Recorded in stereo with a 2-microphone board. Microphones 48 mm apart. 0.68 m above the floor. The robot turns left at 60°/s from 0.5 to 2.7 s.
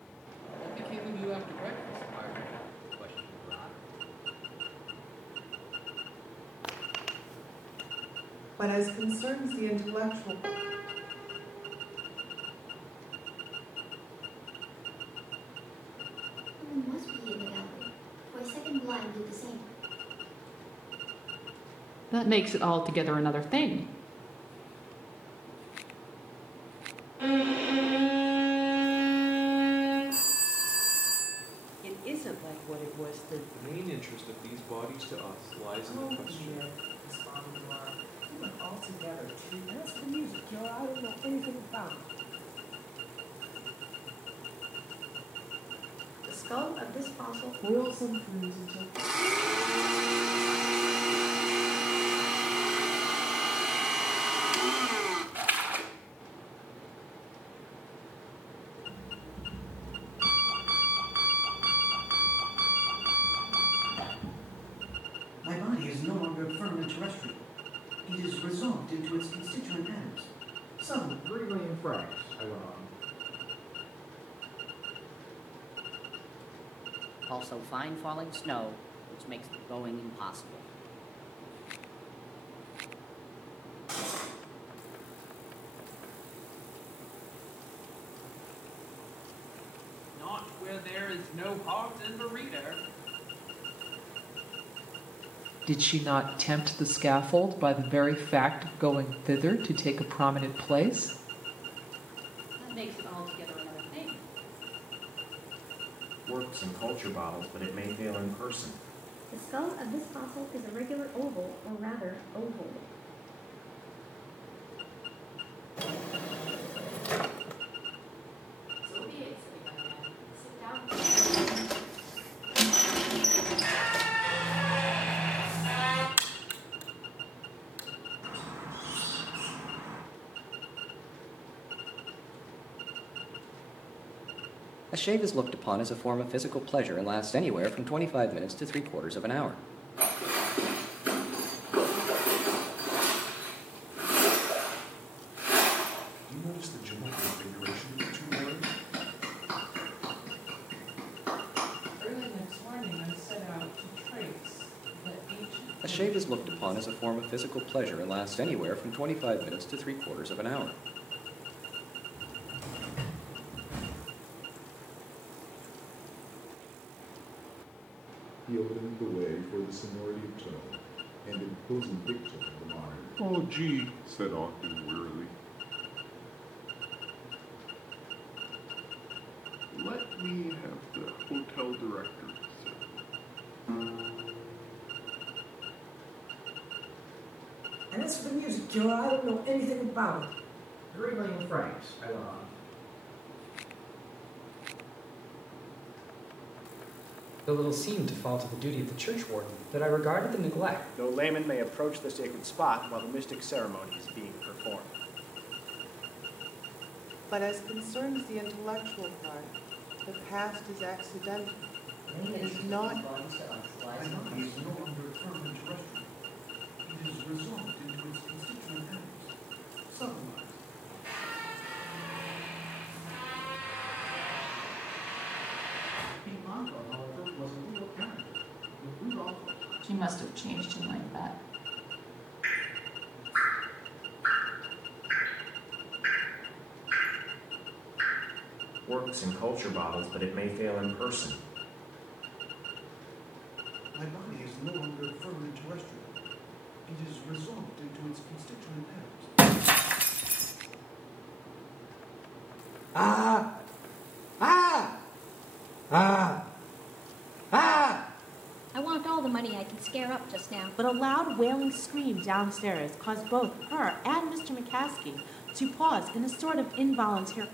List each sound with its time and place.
0.6 s a man speaking: 10° left, 1.4 m; by 3.8 s 120° right, 1.4 m
6.6 s footsteps: 20° right (ahead or behind), 0.9 m; by 7.9 s 30° left (ahead or behind), 0.8 m
8.6 s a woman speaking: 65° right (ahead or behind), 2 m
10.4 s a piano: 25° right (ahead or behind), 0.7 m
16.6 s a woman speaking: 10° right (ahead or behind), 4 m
22.1 s a woman speaking: 20° left (ahead or behind), 0.6 m
27.2 s a violin: 40° right (ahead or behind), 4 m
30.1 s a phone ringing: 25° right (ahead or behind), 1.7 m
31.8 s a woman speaking: 25° left (ahead or behind), 1.0 m
33.5 s a man speaking: 5° right (ahead or behind), 1.4 m
35.9 s a woman speaking: 65° right (ahead or behind), 3 m
39.7 s a man speaking: 35° left (ahead or behind), 0.9 m
46.3 s a woman speaking: 10° left (ahead or behind), 1.6 m
47.6 s a woman speaking: 40° right (ahead or behind), 1.1 m
49.0 s a blender: 10° right (ahead or behind), 0.8 m
55.4 s a splash: 40° right (ahead or behind), 1.0 m
58.9 s an alarm clock: 80° right, 3 m
65.4 s a man speaking: centre (ahead or behind), 4.5 m
71.2 s a man speaking: 30° left (ahead or behind), 1.5 m
77.3 s a man speaking: 5° left (ahead or behind), 0.6 m
83.9 s cutlery clinking: 10° right (ahead or behind), 2 m
90.1 s a woman speaking: 20° left (ahead or behind), 1.7 m
95.7 s a woman speaking: 30° right (ahead or behind), 0.7 m
102.6 s a woman speaking: 20° right (ahead or behind), 2 m
106.3 s a man speaking: 35° right (ahead or behind), 1.4 m
109.3 s a woman speaking: 45° right (ahead or behind), 1.1 m
115.8 s a drawer: 30° left (ahead or behind), 0.9 m
118.8 s a woman speaking: 20° right (ahead or behind), 6 m
120.9 s dishes clattering: 5° left (ahead or behind), 0.5 m
123.4 s a squeak: 20° left (ahead or behind), 1.6 m
126.2 s a crack: 45° right (ahead or behind), 0.8 m
128.2 s a squeak: 70° right (ahead or behind), 1.5 m
134.9 s a man speaking: 10° left (ahead or behind), 0.6 m
140.0 s dishes clattering: 30° right (ahead or behind), 6.5 m
146.3 s a man speaking: 5° left (ahead or behind), 1.7 m
147.7 s a clap: 25° right (ahead or behind), 6 m
152.0 s a woman speaking: centre (ahead or behind), 3.5 m
155.8 s a man speaking: 5° left (ahead or behind), 0.6 m
162.1 s a cupboard door: 35° right (ahead or behind), 3 m
168.5 s a man speaking: 5° left (ahead or behind), 1.3 m
173.2 s a man speaking: 25° right (ahead or behind), 0.8 m
179.7 s a man speaking: 30° left (ahead or behind), 1.0 m
183.7 s a guitar: 65° right (ahead or behind), 2.5 m
187.9 s a man speaking: 65° right (ahead or behind), 2.5 m
190.9 s a man speaking: 15° left (ahead or behind), 3.5 m
197.5 s a man speaking: 5° left (ahead or behind), 1.8 m
201.0 s a man speaking: 15° left (ahead or behind), 0.7 m
207.3 s a woman speaking: centre (ahead or behind), 1.1 m
212.0 s a man speaking: 75° right (ahead or behind), 4 m
213.9 s a man speaking: 45° right (ahead or behind), 3 m
220.8 s a squeak: 30° right (ahead or behind), 3 m
226.2 s a man speaking: 40° right (ahead or behind), 6 m
229.8 s a woman speaking: 5° right (ahead or behind), 1.3 m
232.4 s dripping: 40° right (ahead or behind), 6 m
238.9 s a man speaking: 70° right (ahead or behind), 1.9 m
243.9 s a man speaking: 10° right (ahead or behind), 2.5 m
249.4 s breaking glass: 35° right (ahead or behind), 0.6 m
252.9 s a scream: 30° left (ahead or behind), 0.6 m
258.7 s a woman speaking: 20° right (ahead or behind), 0.8 m
260.8 s a woman speaking: 15° left (ahead or behind), 0.6 m